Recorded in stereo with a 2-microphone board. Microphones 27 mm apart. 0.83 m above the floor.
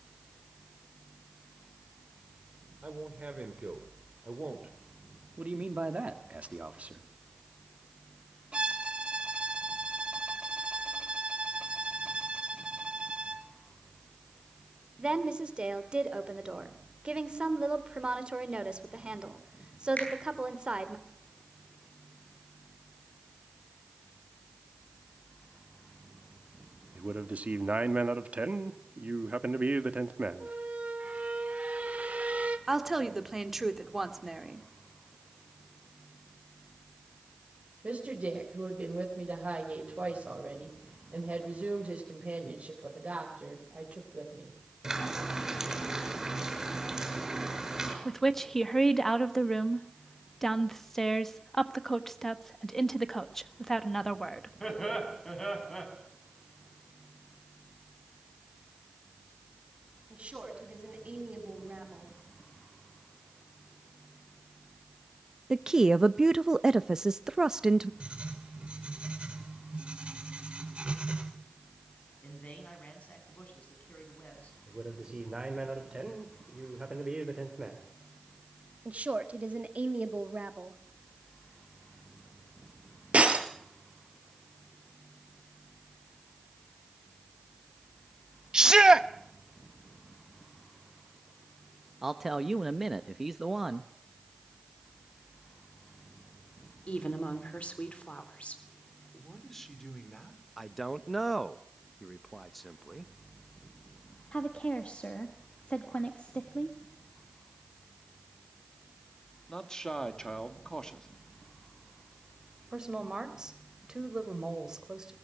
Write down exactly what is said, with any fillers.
I won't have him killed. I won't. What do you mean by that? Asked the officer. Then Missus Dale did open the door, giving some little premonitory notice with the handle, so that the couple inside might... It would have deceived nine men out of ten. You happen to be the tenth man. I'll tell you the plain truth at once, Mary. Mister Dick, who had been with me to Highgate twice already, and had resumed his companionship with the doctor, I took with me. With which he hurried out of the room, down the stairs, up the coach steps, and into the coach, without another word. In short, it is an amiable rabble. The key of a beautiful edifice is thrust into... In vain I ransacked the bushes that carried webs. It would have deceived nine men out of ten. You happen to be the tenth man. In short, it is an amiable rabble. Shit! I'll tell you in a minute if he's the one. Even among her sweet flowers. What is she doing now? I don't know, he replied simply. Have a care, sir, said Quennick stiffly. Not shy, child, cautious. Personal marks? Two little moles close to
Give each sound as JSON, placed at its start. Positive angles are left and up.
{"t": 2.8, "sound": "a man speaking", "side_deg": -70, "distance_m": 2.5}
{"t": 5.4, "sound": "a man speaking", "side_deg": -65, "distance_m": 1.7}
{"t": 8.5, "sound": "a violin", "side_deg": -50, "distance_m": 1.4}
{"t": 15.0, "sound": "a woman speaking", "side_deg": -45, "distance_m": 2.5}
{"t": 20.0, "sound": "a finger snap", "side_deg": 70, "distance_m": 9.5}
{"t": 26.9, "sound": "a man speaking", "side_deg": -70, "distance_m": 1.4}
{"t": 30.4, "sound": "a squeak", "side_deg": -65, "distance_m": 1.7}
{"t": 32.7, "sound": "a woman speaking", "side_deg": -15, "distance_m": 1.9}
{"t": 37.8, "sound": "a woman speaking", "side_deg": -55, "distance_m": 4.5}
{"t": 44.8, "sound": "frying", "side_deg": -15, "distance_m": 6.5}
{"t": 48.0, "sound": "a woman speaking", "side_deg": 10, "distance_m": 1.3}
{"t": 54.6, "sound": "laughter", "side_deg": 15, "distance_m": 7.0}
{"t": 60.1, "sound": "a woman speaking", "side_deg": -55, "distance_m": 7.0}
{"t": 65.5, "sound": "a woman speaking", "side_deg": -30, "distance_m": 0.5}
{"t": 68.0, "sound": "writing", "side_deg": -50, "distance_m": 3.5}
{"t": 72.2, "sound": "a man speaking", "side_deg": 65, "distance_m": 7.0}
{"t": 74.7, "sound": "a man speaking", "side_deg": -20, "distance_m": 2.0}
{"t": 78.8, "sound": "a woman speaking", "side_deg": -65, "distance_m": 1.8}
{"t": 83.1, "sound": "breaking glass", "side_deg": -50, "distance_m": 2.5}
{"t": 88.5, "sound": "a shout", "side_deg": -25, "distance_m": 0.9}
{"t": 92.0, "sound": "a man speaking", "side_deg": -10, "distance_m": 0.7}
{"t": 96.9, "sound": "a woman speaking", "side_deg": 55, "distance_m": 3.0}
{"t": 99.1, "sound": "a man speaking", "side_deg": 5, "distance_m": 2.5}
{"t": 100.6, "sound": "a man speaking", "side_deg": 5, "distance_m": 0.7}
{"t": 104.3, "sound": "a woman speaking", "side_deg": 50, "distance_m": 1.5}
{"t": 109.5, "sound": "a man speaking", "side_deg": 30, "distance_m": 2.0}
{"t": 112.7, "sound": "a woman speaking", "side_deg": -25, "distance_m": 3.0}